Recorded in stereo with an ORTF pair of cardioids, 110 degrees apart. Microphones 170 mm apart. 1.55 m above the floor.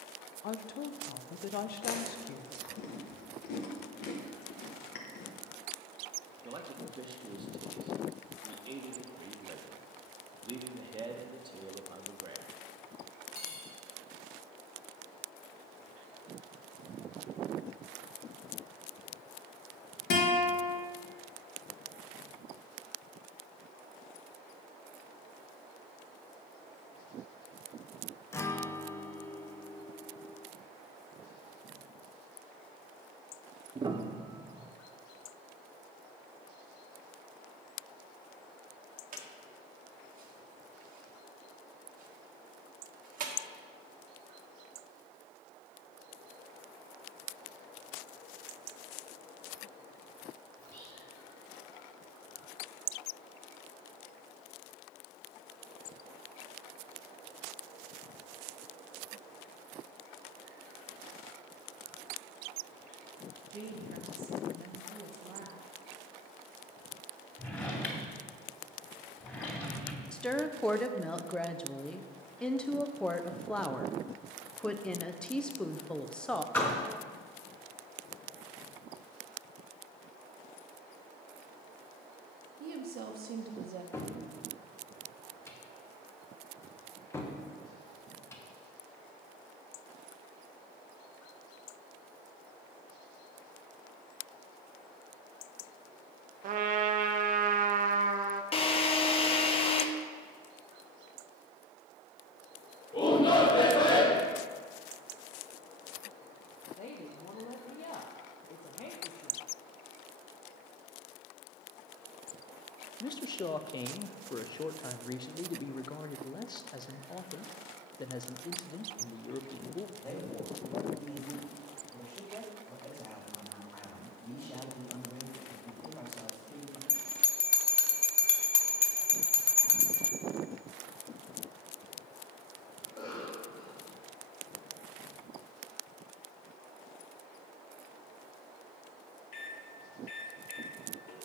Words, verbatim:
I've told Father that I shall ask you. The electrical fish was tasted. He ate it with great pleasure, leaving the head and the tail upon the ground. Stir a quart of milk gradually into a quart of flour. Put in a teaspoonful of salt. He himself seemed to possess Mister Shaw came, for a short time recently, to be regarded less as an author than as an incident in the European War.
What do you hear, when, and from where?
0.4 s a woman speaking: 60° left, 0.6 m
1.8 s chewing: 65° left, 1.2 m
6.4 s a man speaking: 25° right, 1.2 m
13.3 s cutlery clinking: 55° left, 2.5 m
20.1 s a guitar: 65° left, 1.7 m
28.3 s a guitar: 15° left, 0.5 m
33.8 s a piano: 25° right, 0.6 m
39.1 s a squeak: 55° right, 1.3 m
50.6 s whispering: 15° left, 2.5 m
63.5 s a woman speaking: 65° right, 1.7 m
67.4 s a drawer: 10° left, 2.5 m
70.1 s a woman speaking: 5° left, 0.8 m
76.5 s a door slam: 10° left, 2.5 m
82.6 s a woman speaking: 65° right, 1.2 m
83.9 s a cupboard door: 15° left, 1.3 m
96.4 s a trumpet: 50° right, 0.8 m
98.5 s a drill: 35° left, 0.9 m
102.9 s a shout: 25° left, 0.9 m
106.8 s a woman speaking: 45° left, 0.9 m
113.0 s a man speaking: 25° left, 0.6 m
120.0 s a man speaking: 15° left, 2.5 m
126.9 s a bell: 45° left, 1.0 m
132.8 s a cough: 20° left, 2.5 m
139.3 s a microwave: 60° left, 2 m